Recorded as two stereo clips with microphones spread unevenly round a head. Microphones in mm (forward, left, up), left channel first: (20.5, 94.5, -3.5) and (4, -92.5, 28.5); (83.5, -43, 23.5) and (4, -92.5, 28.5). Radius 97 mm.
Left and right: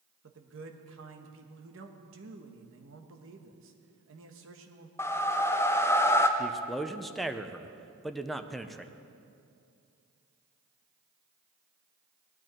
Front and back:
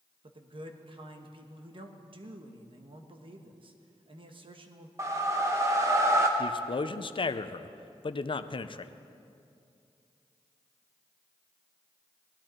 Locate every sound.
0.2 s a man speaking: 120° right, 1.4 m
5.0 s a whoosh: 170° left, 0.6 m
6.4 s a man speaking: 5° right, 0.6 m